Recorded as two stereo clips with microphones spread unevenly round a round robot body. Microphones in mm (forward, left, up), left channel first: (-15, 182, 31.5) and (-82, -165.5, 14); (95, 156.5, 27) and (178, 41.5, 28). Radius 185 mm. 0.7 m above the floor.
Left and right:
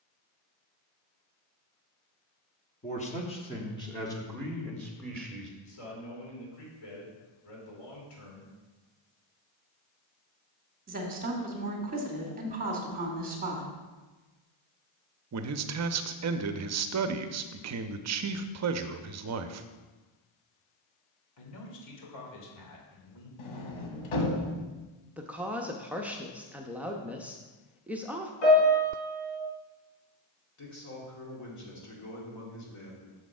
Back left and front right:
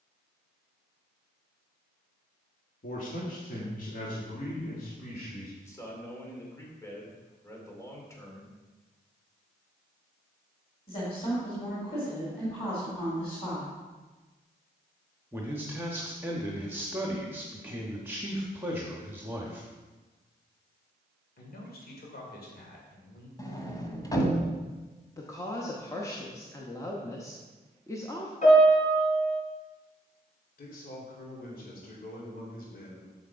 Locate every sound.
2.8 s a man speaking: 150° left, 1.3 m; by 5.5 s 165° left, 2.5 m
5.6 s a man speaking: 55° left, 2.5 m
10.9 s a woman speaking: 165° right, 2.0 m
15.3 s a man speaking: 130° right, 0.6 m
21.4 s a man speaking: 120° left, 2.5 m
23.4 s a sliding door: 60° left, 1.6 m
25.2 s a woman speaking: straight behind, 0.7 m
28.4 s a piano: 90° left, 3.5 m
30.6 s a man speaking: 120° left, 2.5 m